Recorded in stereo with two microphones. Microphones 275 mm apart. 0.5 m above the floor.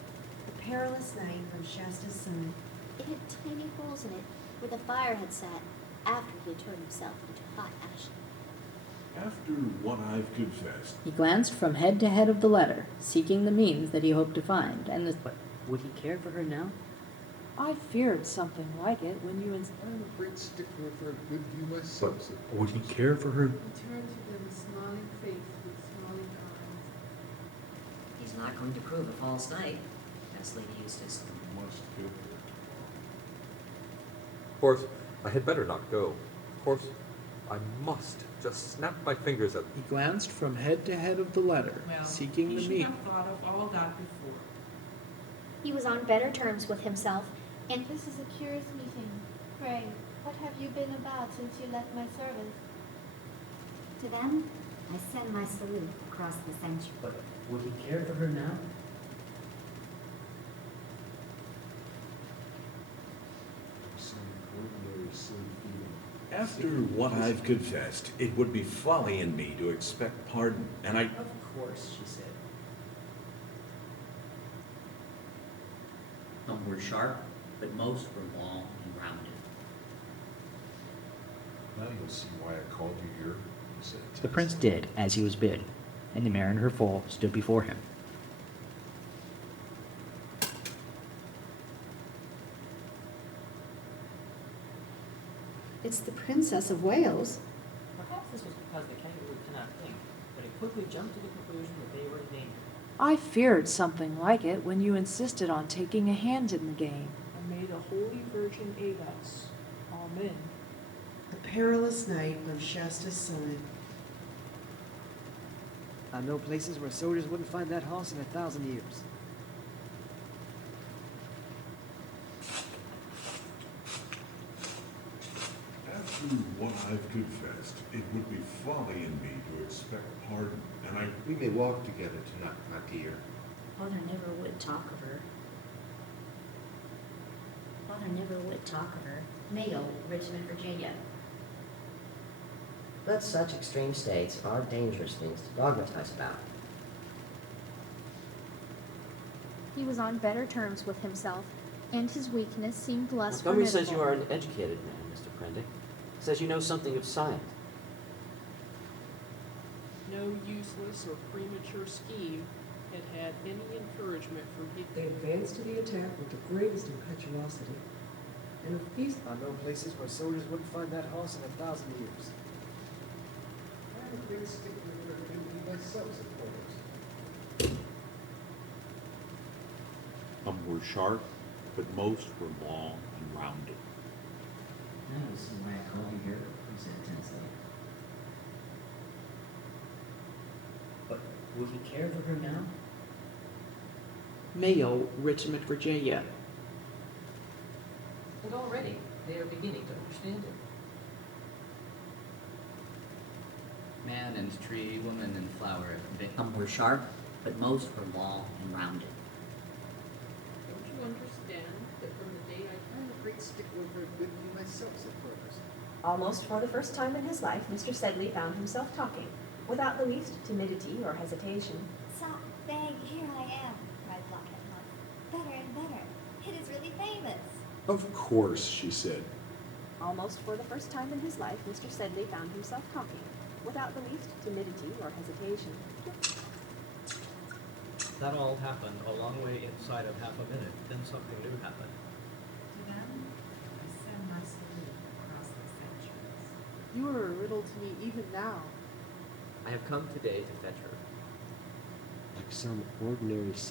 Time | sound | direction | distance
0.5 | a woman speaking | 50° left (ahead or behind) | 1.5 m
3.0 | a woman speaking | 20° left (ahead or behind) | 1.4 m
9.1 | a man speaking | 25° right (ahead or behind) | 4 m
11.1 | a man speaking | 15° left (ahead or behind) | 0.7 m
15.2 | a man speaking | 5° right (ahead or behind) | 0.8 m
17.6 | a woman speaking | 20° left (ahead or behind) | 0.8 m
19.8 | a man speaking | 35° left (ahead or behind) | 1.9 m
22.0 | a man speaking | 45° right (ahead or behind) | 1.1 m
23.6 | a woman speaking | 50° left (ahead or behind) | 5 m
28.2 | a man speaking | 65° left (ahead or behind) | 2.5 m
31.3 | a man speaking | 40° right (ahead or behind) | 6 m
34.6 | a man speaking | 10° left (ahead or behind) | 1.3 m
39.8 | a man speaking | 35° right (ahead or behind) | 0.8 m
41.9 | a woman speaking | 55° left (ahead or behind) | 3 m
45.6 | a woman speaking | 25° right (ahead or behind) | 1.4 m
47.9 | a woman speaking | 20° right (ahead or behind) | 3 m
54.0 | a woman speaking | 65° right (ahead or behind) | 4.5 m
57.0 | a man speaking | 10° right (ahead or behind) | 8.5 m
63.8 | a man speaking | 65° left (ahead or behind) | 5.5 m
66.3 | a man speaking | 35° left (ahead or behind) | 1.9 m
71.2 | a man speaking | centre (ahead or behind) | 8.5 m
76.5 | a man speaking | 55° left (ahead or behind) | 5.5 m
81.8 | a man speaking | 40° right (ahead or behind) | 3 m
84.2 | a man speaking | 5° left (ahead or behind) | 0.7 m
90.4 | crumpling | 35° right (ahead or behind) | 3 m
95.8 | a woman speaking | 30° left (ahead or behind) | 1.5 m
98.0 | a man speaking | 25° left (ahead or behind) | 3 m
103.0 | a woman speaking | centre (ahead or behind) | 0.7 m
107.3 | a woman speaking | 30° left (ahead or behind) | 1.2 m
111.3 | a woman speaking | 45° left (ahead or behind) | 3.5 m
116.1 | a man speaking | 5° right (ahead or behind) | 0.8 m
122.4 | footsteps | 65° right (ahead or behind) | 2.5 m
125.8 | a man speaking | 35° left (ahead or behind) | 5.5 m
131.2 | a man speaking | 35° right (ahead or behind) | 4.5 m
133.8 | a woman speaking | 60° right (ahead or behind) | 4 m
137.9 | a woman speaking | 50° left (ahead or behind) | 2 m
139.5 | a woman speaking | 5° left (ahead or behind) | 9 m
143.1 | a man speaking | 50° left (ahead or behind) | 1.7 m
149.8 | a woman speaking | 10° left (ahead or behind) | 0.6 m
153.3 | a man speaking | 15° right (ahead or behind) | 1.8 m
160.1 | a woman speaking | 25° left (ahead or behind) | 1.4 m
164.9 | a woman speaking | 40° right (ahead or behind) | 6 m
169.2 | a man speaking | 15° left (ahead or behind) | 2.5 m
173.9 | a man speaking | 35° right (ahead or behind) | 9.5 m
177.6 | a drawer | 60° left (ahead or behind) | 2 m
180.4 | a man speaking | 30° right (ahead or behind) | 0.8 m
185.1 | a man speaking | 45° left (ahead or behind) | 9 m
191.1 | a man speaking | 30° left (ahead or behind) | 9.5 m
194.5 | a woman speaking | 20° left (ahead or behind) | 1.1 m
198.4 | a man speaking | 15° right (ahead or behind) | 6.5 m
204.0 | a man speaking | 60° left (ahead or behind) | 3.5 m
206.4 | a man speaking | 60° right (ahead or behind) | 2.5 m
210.7 | a woman speaking | 40° left (ahead or behind) | 7.5 m
212.9 | a man speaking | 65° right (ahead or behind) | 5 m
216.0 | a woman speaking | 10° left (ahead or behind) | 3.5 m
222.1 | a woman speaking | 25° left (ahead or behind) | 3.5 m
227.9 | a man speaking | 20° left (ahead or behind) | 1.2 m
230.0 | a woman speaking | 10° left (ahead or behind) | 1.2 m
236.2 | a splash | 75° right (ahead or behind) | 5.5 m
238.2 | a man speaking | 65° right (ahead or behind) | 1.8 m
242.7 | a woman speaking | 70° left (ahead or behind) | 8.5 m
246.9 | a woman speaking | 15° left (ahead or behind) | 0.8 m
249.7 | a man speaking | 55° right (ahead or behind) | 1.5 m
252.3 | a man speaking | 5° left (ahead or behind) | 0.8 m